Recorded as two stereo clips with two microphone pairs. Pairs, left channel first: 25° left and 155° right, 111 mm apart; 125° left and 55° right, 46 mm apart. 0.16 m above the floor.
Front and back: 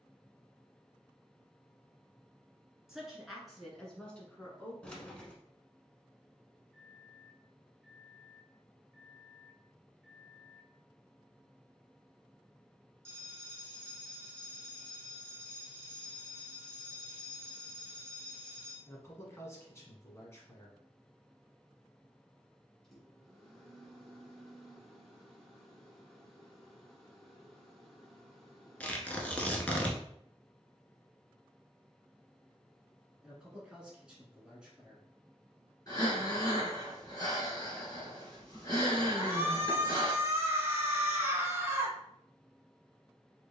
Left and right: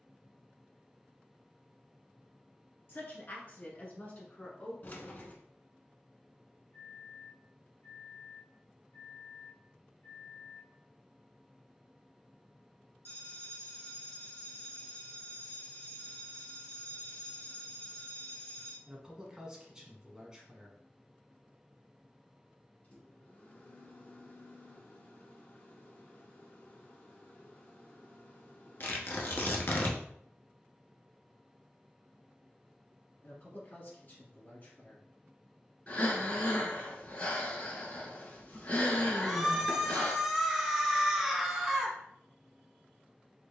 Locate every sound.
2.9 s a woman speaking: 125° left, 1.8 m; by 4.7 s 80° left, 1.3 m
4.8 s keys jangling: 100° left, 0.9 m
6.7 s a microwave: 120° left, 2.0 m
13.1 s a bell: 145° left, 1.6 m
18.9 s a man speaking: 5° right, 1.1 m
22.8 s a microwave: 110° left, 1.6 m
28.8 s tearing paper: 100° left, 0.8 m
33.2 s a man speaking: 125° left, 1.8 m
35.9 s breathing: 80° left, 1.8 m
39.1 s a shout: 130° right, 1.0 m